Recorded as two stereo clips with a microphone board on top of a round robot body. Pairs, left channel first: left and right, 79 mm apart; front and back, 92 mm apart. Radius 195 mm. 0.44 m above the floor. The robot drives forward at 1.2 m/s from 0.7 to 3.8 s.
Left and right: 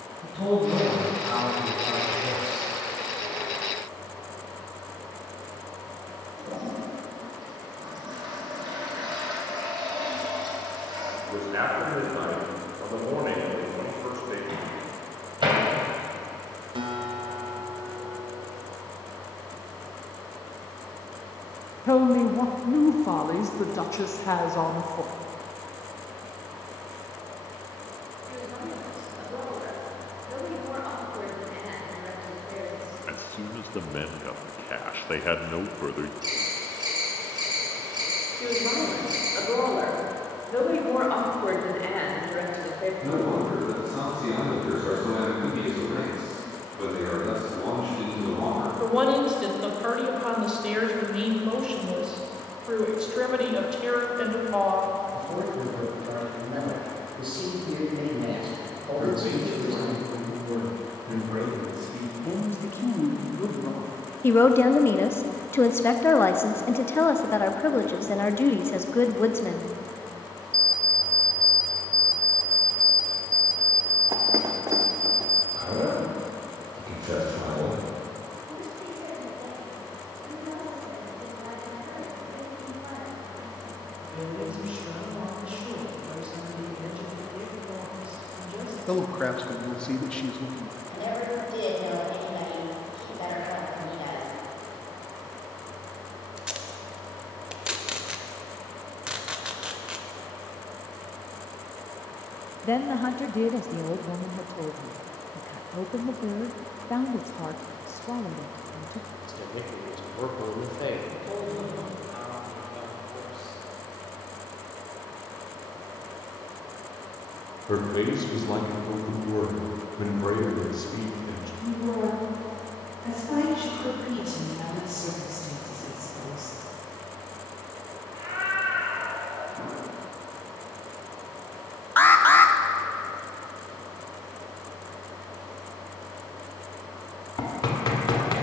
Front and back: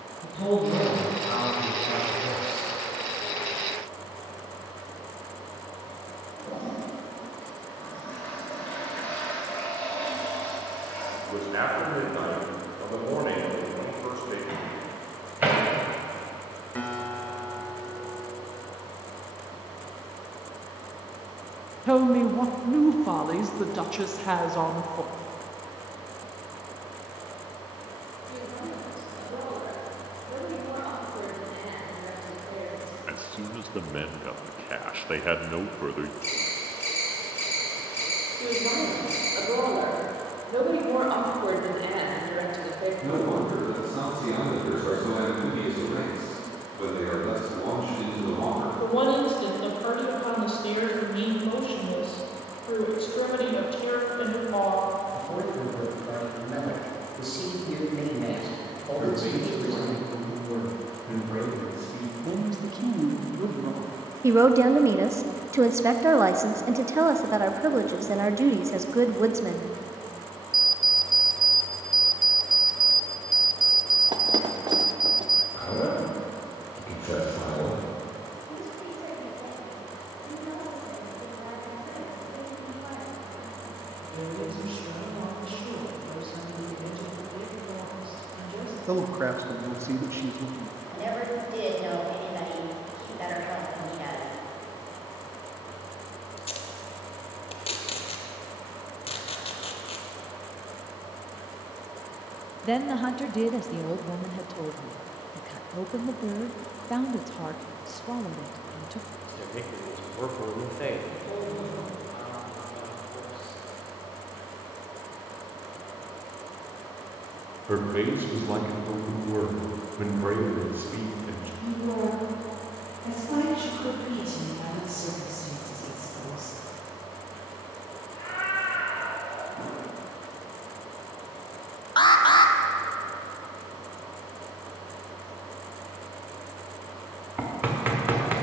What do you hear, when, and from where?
0.2 s a man speaking: 5° right, 4.5 m; by 2.7 s 10° right, 2 m
6.4 s a toilet flushing: 70° right, 3.5 m
11.3 s a man speaking: 135° right, 2.5 m
14.5 s a microwave: 110° right, 2.5 m
16.8 s a guitar: 75° right, 0.7 m
21.9 s a woman speaking: 100° left, 0.9 m
28.3 s a woman speaking: 165° right, 2 m
33.1 s a man speaking: 125° left, 0.7 m
36.2 s an alarm: 60° right, 4 m
38.4 s a woman speaking: 155° left, 2.5 m
43.0 s a man speaking: 175° right, 5 m
48.8 s a woman speaking: 10° right, 2 m
55.1 s a man speaking: 90° right, 4.5 m
59.0 s a man speaking: 120° right, 4.5 m
62.2 s a woman speaking: 145° left, 1.5 m
64.2 s a woman speaking: 135° left, 1.0 m
70.5 s an alarm clock: 140° right, 0.7 m
75.5 s a man speaking: 65° right, 2 m
78.5 s a woman speaking: 125° right, 4 m
84.0 s a woman speaking: 165° right, 2.5 m
88.9 s a man speaking: 160° left, 1.3 m
90.9 s a woman speaking: 105° left, 3 m
96.4 s tape being pulled: 10° right, 0.7 m
102.6 s a woman speaking: 90° left, 0.7 m
109.2 s a man speaking: 75° left, 1.6 m
111.1 s a man speaking: 10° right, 2 m
117.7 s a man speaking: 115° left, 2 m
121.6 s a woman speaking: straight behind, 4.5 m
128.1 s a cat meowing: 55° right, 2.5 m
129.6 s an explosion: 145° right, 3 m
132.0 s an alarm: 25° left, 0.9 m
137.4 s knocking: 110° left, 1.6 m